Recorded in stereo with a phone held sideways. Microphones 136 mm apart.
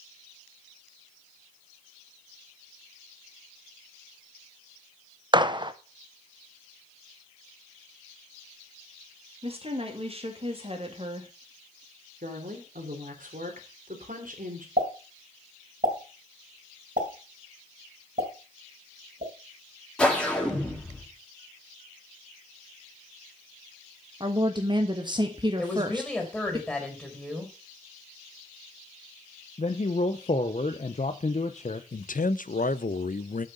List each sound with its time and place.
5.3 s a gunshot: 35° right (ahead or behind), 0.8 m
9.4 s a woman speaking: 45° right (ahead or behind), 2.5 m
12.2 s a woman speaking: 85° right, 3 m
14.8 s a pop: 75° right (ahead or behind), 4 m
20.0 s a whoosh: 5° left (ahead or behind), 3 m
24.2 s a woman speaking: 35° right (ahead or behind), 1.3 m
25.6 s a woman speaking: 10° left (ahead or behind), 4.5 m
29.6 s a man speaking: 60° left (ahead or behind), 0.8 m
31.9 s a man speaking: 80° left, 0.6 m